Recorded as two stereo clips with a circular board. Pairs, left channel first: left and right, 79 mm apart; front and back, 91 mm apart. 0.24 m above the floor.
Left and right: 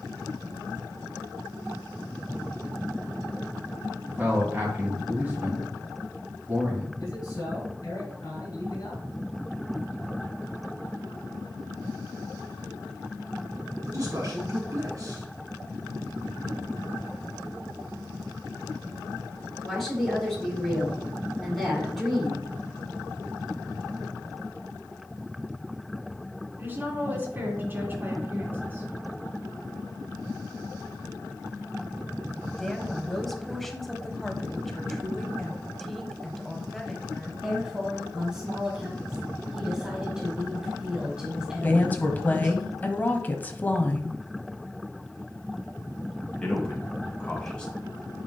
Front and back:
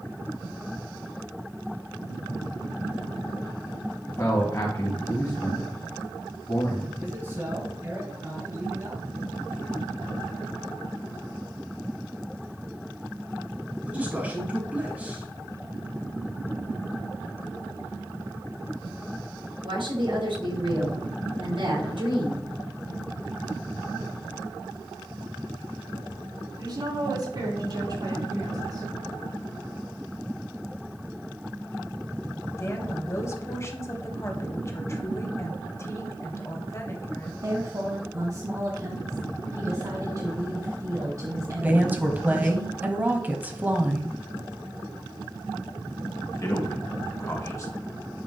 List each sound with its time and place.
4.1 s a man speaking: 35° right, 2.0 m
7.0 s a man speaking: 125° left, 3 m
13.9 s a man speaking: 110° right, 2 m
19.6 s a woman speaking: 175° left, 4.5 m
26.6 s a woman speaking: 150° right, 3.5 m
32.6 s a woman speaking: 5° left, 1.2 m
37.4 s a woman speaking: 165° right, 1.2 m
41.6 s a woman speaking: 130° left, 1.1 m
46.4 s a man speaking: 20° left, 1.3 m